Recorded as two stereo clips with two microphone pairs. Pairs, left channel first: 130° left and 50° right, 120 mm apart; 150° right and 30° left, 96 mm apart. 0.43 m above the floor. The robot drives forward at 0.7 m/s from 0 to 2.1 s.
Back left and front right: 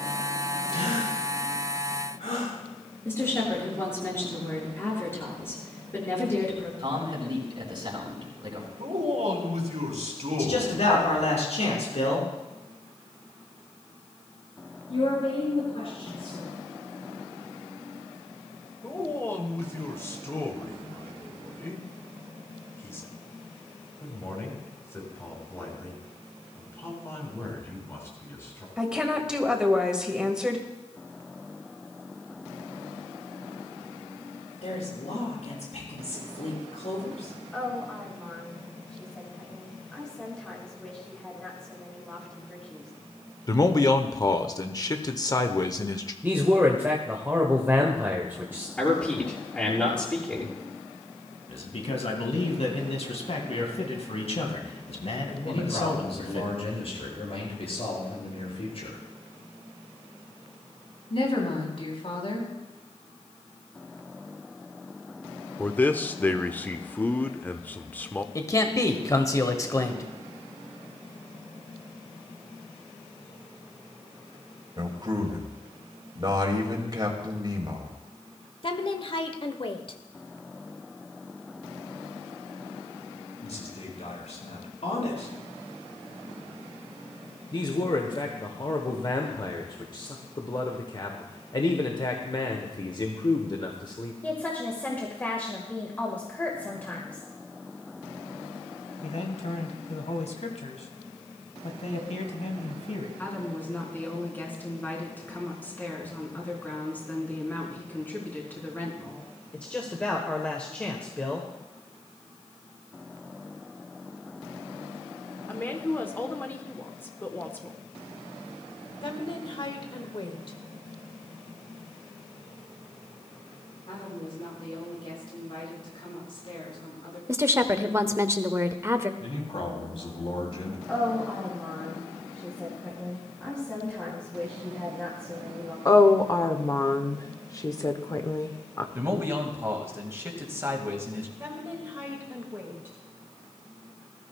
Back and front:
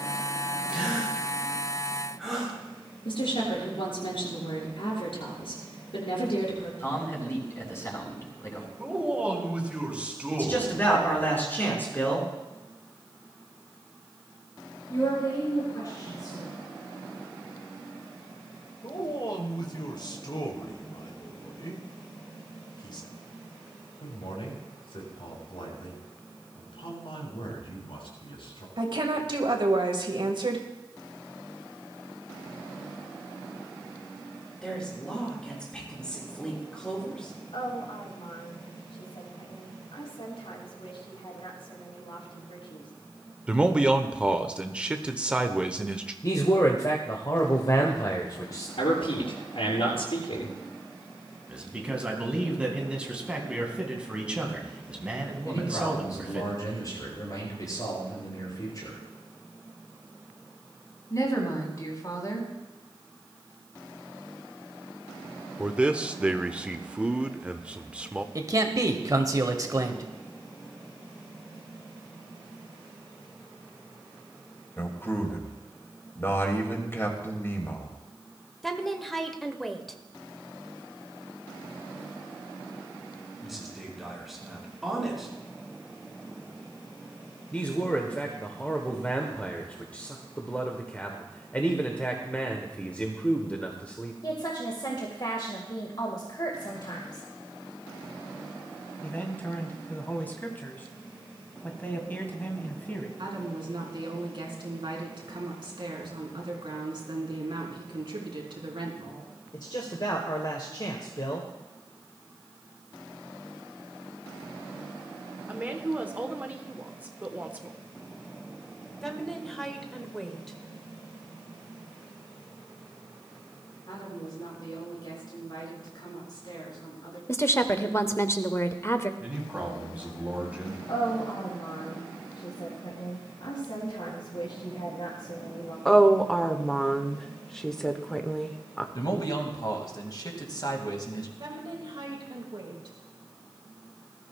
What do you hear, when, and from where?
0.7 s a gasp: 110° left, 5 m; by 2.6 s 120° left, 5.5 m
3.0 s a woman speaking: 160° right, 6 m
6.8 s a man speaking: 90° right, 4.5 m
8.8 s a man speaking: 45° right, 3.5 m
10.3 s a man speaking: 140° left, 5.5 m
14.9 s a woman speaking: 165° left, 6.5 m
18.8 s a man speaking: 165° right, 1.6 m
24.0 s a man speaking: 160° right, 6 m
28.8 s a woman speaking: 35° left, 2 m
34.6 s a woman speaking: 130° left, 6 m
37.5 s a woman speaking: 145° right, 5 m
43.5 s a man speaking: 100° left, 1.1 m
46.2 s a man speaking: 115° right, 1.3 m
48.8 s a man speaking: 150° right, 6.5 m
51.5 s a man speaking: 105° left, 2.5 m
55.4 s a man speaking: 165° left, 8 m
61.1 s a woman speaking: 165° left, 3.5 m
65.6 s a man speaking: 85° left, 0.7 m
68.3 s a man speaking: 75° left, 1.5 m
74.8 s a man speaking: 90° right, 2.5 m
78.6 s a woman speaking: 125° left, 1.3 m
83.4 s a man speaking: 120° left, 5 m
87.5 s a man speaking: 145° left, 1.3 m
94.2 s a woman speaking: 155° right, 1.8 m
99.0 s a man speaking: 140° left, 2 m
103.2 s a woman speaking: 60° left, 4 m
109.5 s a man speaking: 150° right, 1.5 m
115.5 s a woman speaking: 80° left, 1.3 m
119.0 s a woman speaking: 125° left, 1.8 m
123.9 s a woman speaking: 170° left, 6 m
127.3 s a woman speaking: 100° right, 1.0 m
129.2 s a man speaking: 100° left, 3 m
130.9 s a woman speaking: 150° right, 3.5 m
135.8 s a woman speaking: 135° left, 1.1 m
138.9 s a man speaking: 110° right, 2.5 m
141.4 s a woman speaking: 20° left, 2 m